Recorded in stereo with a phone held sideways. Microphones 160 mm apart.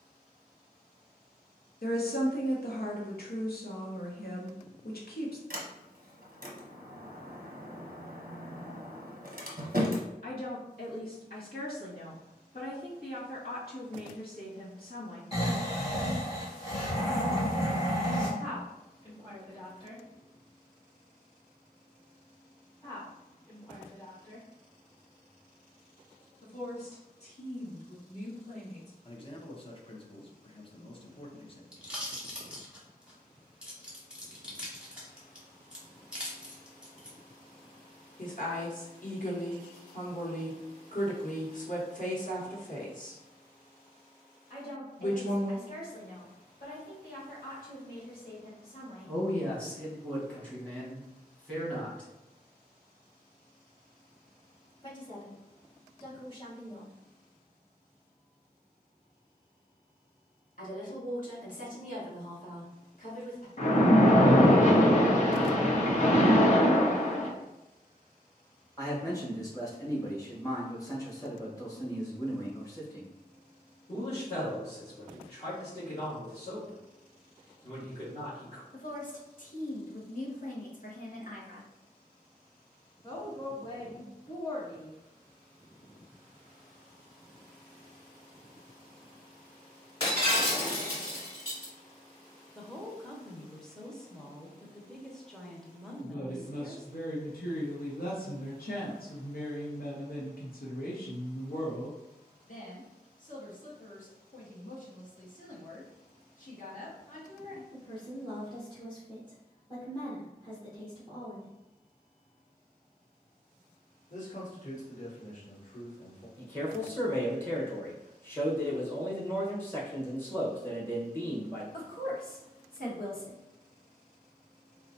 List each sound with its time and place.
1.8 s a woman speaking: 75° left (ahead or behind), 0.9 m
5.5 s a sliding door: 65° right (ahead or behind), 0.8 m
10.2 s a woman speaking: 70° left (ahead or behind), 1.8 m
15.3 s snoring: 35° left (ahead or behind), 1.9 m
18.4 s a woman speaking: 35° left (ahead or behind), 1.9 m
22.8 s a woman speaking: 30° left (ahead or behind), 1.4 m
26.4 s a woman speaking: 45° left (ahead or behind), 1.5 m
29.1 s a man speaking: 35° left (ahead or behind), 0.7 m
31.7 s a pop: 5° right (ahead or behind), 1.0 m
38.2 s a woman speaking: 55° left (ahead or behind), 1.1 m
44.5 s a woman speaking: 65° left (ahead or behind), 1.7 m
49.1 s a man speaking: 10° left (ahead or behind), 1.4 m
54.8 s a woman speaking: 30° left (ahead or behind), 1.5 m
60.6 s a woman speaking: 55° left (ahead or behind), 1.6 m
63.6 s a splash: 50° left (ahead or behind), 0.8 m
68.8 s a man speaking: 20° left (ahead or behind), 1.5 m
73.9 s a man speaking: 40° left (ahead or behind), 1.6 m
78.7 s a woman speaking: 55° left (ahead or behind), 1.0 m
83.0 s a woman speaking: 30° left (ahead or behind), 1.2 m
90.0 s breaking glass: 35° left (ahead or behind), 1.4 m
92.5 s a woman speaking: 5° left (ahead or behind), 0.7 m
96.0 s a woman speaking: 65° left (ahead or behind), 0.7 m
102.5 s a woman speaking: 55° left (ahead or behind), 1.2 m
107.7 s a woman speaking: 30° left (ahead or behind), 1.2 m
114.1 s a man speaking: 50° left (ahead or behind), 1.1 m
116.4 s a man speaking: 15° left (ahead or behind), 1.0 m
121.7 s a woman speaking: 65° left (ahead or behind), 1.0 m